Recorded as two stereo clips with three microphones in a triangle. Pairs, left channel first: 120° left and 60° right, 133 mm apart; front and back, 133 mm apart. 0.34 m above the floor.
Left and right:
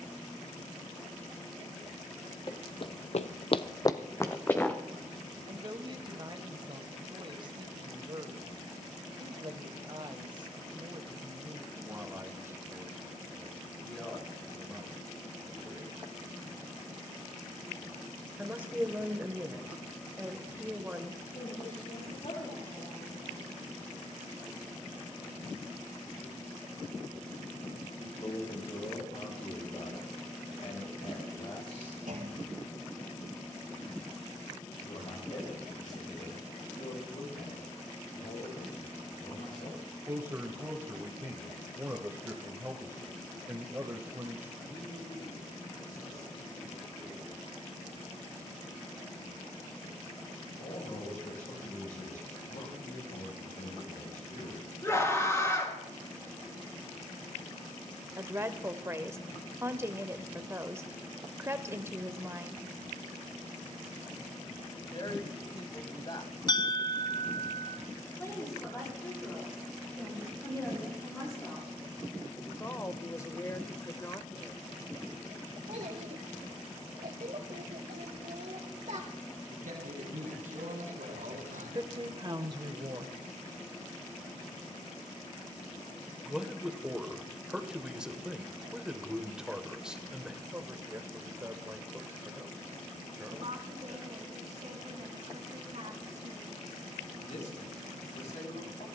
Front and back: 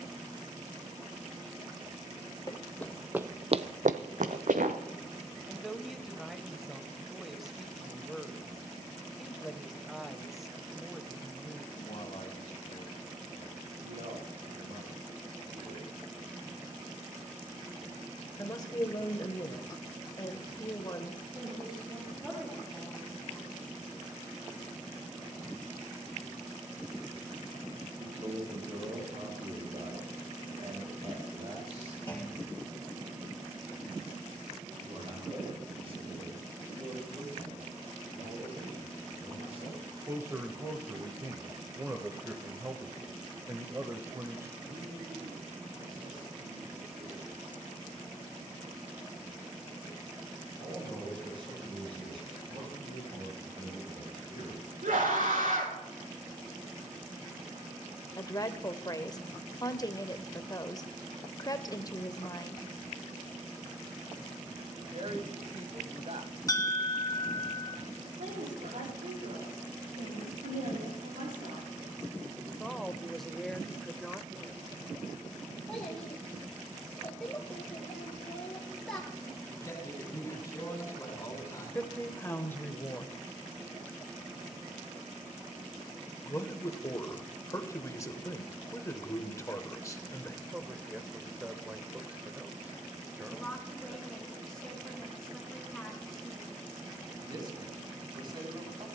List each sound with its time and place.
2.5 s running footsteps: 60° left, 1.0 m; by 4.8 s 160° right, 1.6 m
5.5 s a woman speaking: 95° right, 1.5 m
11.8 s a man speaking: 5° left, 2.5 m
13.8 s a man speaking: 150° right, 6 m
18.4 s a woman speaking: 5° left, 1.3 m
21.3 s a woman speaking: 100° left, 6 m
28.0 s a man speaking: 150° left, 3 m
32.1 s a clunk: 75° right, 5 m
34.8 s a man speaking: 135° left, 7.5 m
40.1 s a man speaking: 120° right, 1.1 m
44.6 s a man speaking: 175° left, 5 m
50.6 s a man speaking: 130° left, 8.5 m
54.8 s a scream: 170° right, 4 m
58.2 s a woman speaking: 15° right, 0.9 m
64.9 s a woman speaking: 165° left, 1.8 m
66.5 s a bell: 65° left, 0.8 m
68.0 s a woman speaking: 170° right, 8 m
72.5 s a woman speaking: 85° left, 0.8 m
75.7 s a child speaking: 85° right, 4 m
79.5 s a man speaking: 70° right, 8 m
81.7 s a woman speaking: 60° right, 1.3 m
86.2 s a man speaking: 15° left, 1.2 m
90.5 s a man speaking: 110° right, 1.0 m
93.3 s a woman speaking: 85° right, 3.5 m
97.2 s a man speaking: 130° left, 3.5 m